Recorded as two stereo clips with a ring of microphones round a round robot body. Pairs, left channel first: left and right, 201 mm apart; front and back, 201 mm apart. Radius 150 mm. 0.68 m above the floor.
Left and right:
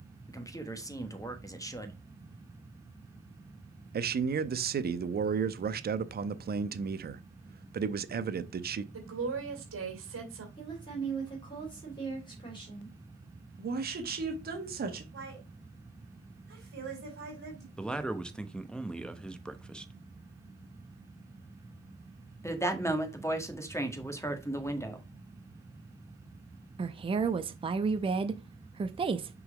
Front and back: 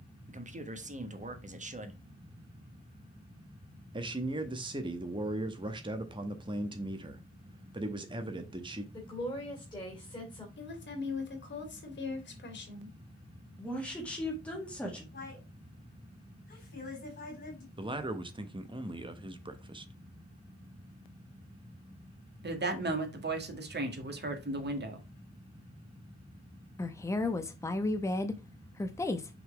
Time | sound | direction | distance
0.3 | a man speaking | 155° left | 1.3 m
3.9 | a man speaking | 115° right | 0.7 m
8.9 | a woman speaking | 75° right | 2 m
10.6 | a woman speaking | 20° left | 2.5 m
13.6 | a woman speaking | 85° right | 1.6 m
15.1 | a woman speaking | 45° right | 3 m
17.8 | a man speaking | 170° left | 0.9 m
22.4 | a woman speaking | 165° left | 1.6 m
26.8 | a woman speaking | 60° right | 0.6 m